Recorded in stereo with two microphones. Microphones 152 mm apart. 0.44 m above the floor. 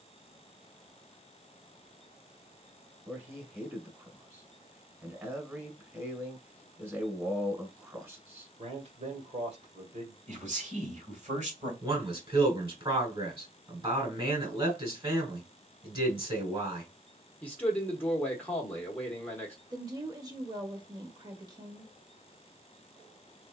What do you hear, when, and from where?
3.1 s a man speaking: 15° right (ahead or behind), 1.6 m
8.6 s a man speaking: 45° right (ahead or behind), 1.6 m
10.3 s a man speaking: 55° right (ahead or behind), 2 m
11.8 s a man speaking: 25° right (ahead or behind), 2 m
17.4 s a man speaking: 10° left (ahead or behind), 1.2 m
19.7 s a woman speaking: 25° right (ahead or behind), 1.2 m